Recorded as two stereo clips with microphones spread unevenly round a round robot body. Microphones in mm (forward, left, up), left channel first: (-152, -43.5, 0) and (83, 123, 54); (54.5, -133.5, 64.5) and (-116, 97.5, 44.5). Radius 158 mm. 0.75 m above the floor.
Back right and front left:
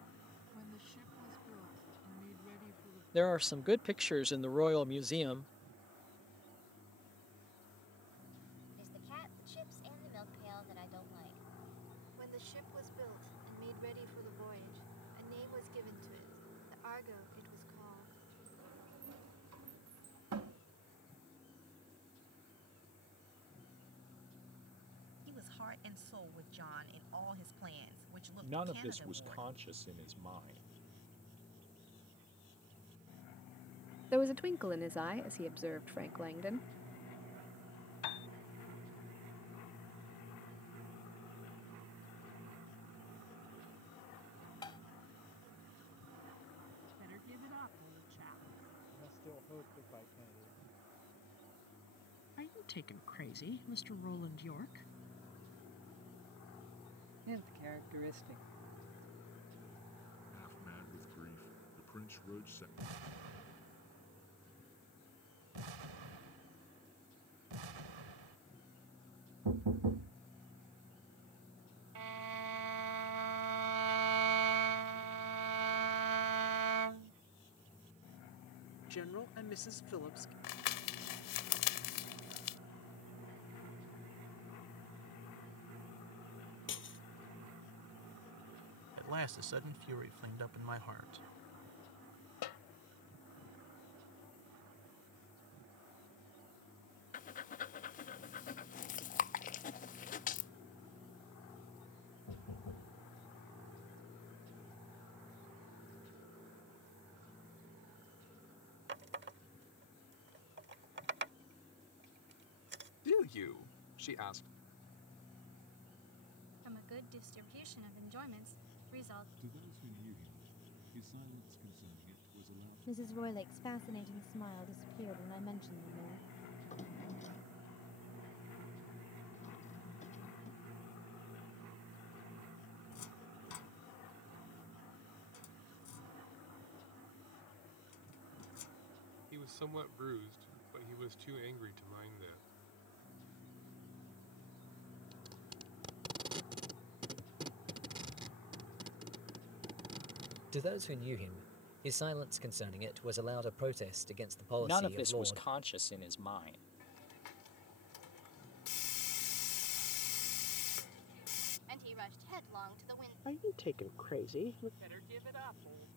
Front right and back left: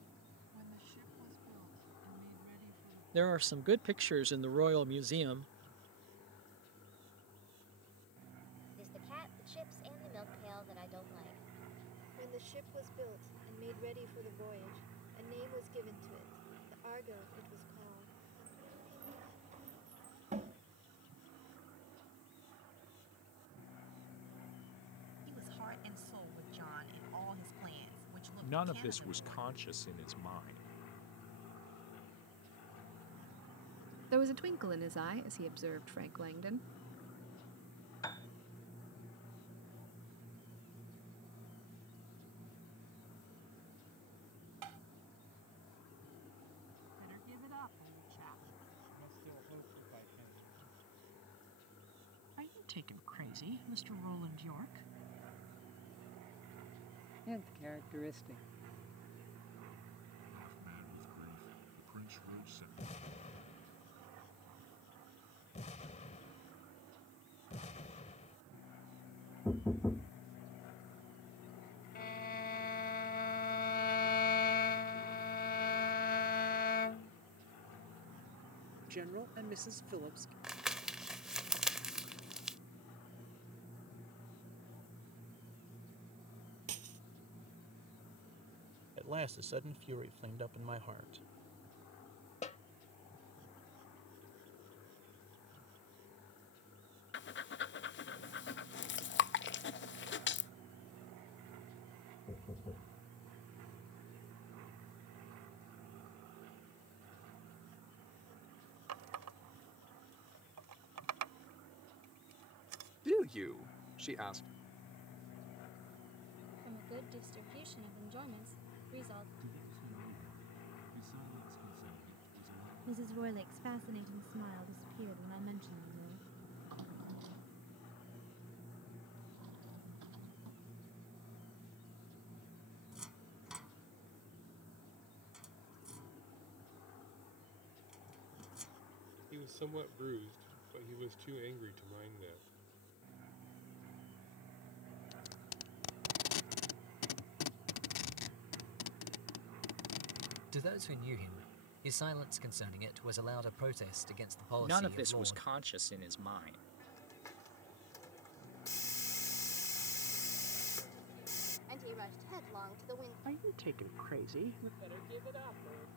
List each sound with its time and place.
0.5 s a woman speaking: 125° left; by 3.0 s 120° left
3.1 s a man speaking: 135° left
8.7 s a woman speaking: 145° right
12.2 s a woman speaking: 60° left
18.5 s a sliding door: 65° left
25.3 s a woman speaking: 80° left
28.4 s a man speaking: 40° right
34.1 s a woman speaking: 125° left
38.0 s a piano: 130° right
44.6 s tapping: 140° left
47.0 s a woman speaking: 85° left
48.9 s a man speaking: 135° left
52.4 s a woman speaking: 160° left
57.3 s a man speaking: 40° left
60.3 s a man speaking: 135° left
62.8 s an explosion: 15° left
69.5 s knocking: 35° left
72.0 s a violin: 10° left
78.9 s a woman speaking: 175° right
80.4 s crumpling: 145° right
86.7 s breaking glass: 165° left
89.0 s a man speaking: 55° left
92.4 s a snare drum: 120° right
97.1 s breathing: 100° right
102.3 s knocking: 125° right
108.9 s a running tap: 90° left
113.0 s a man speaking: 145° right
116.6 s a woman speaking: 55° left
119.4 s a man speaking: 95° left
122.9 s a woman speaking: 150° left
126.6 s a drawer: 150° left
132.9 s a cupboard door: 145° right
139.3 s a man speaking: 60° left
145.1 s tape being pulled: 40° right
150.5 s a man speaking: 105° left
154.6 s a man speaking: 160° left
156.8 s a hiss: 135° right
161.7 s a woman speaking: 45° left
163.2 s a woman speaking: 145° left
164.8 s a woman speaking: 55° left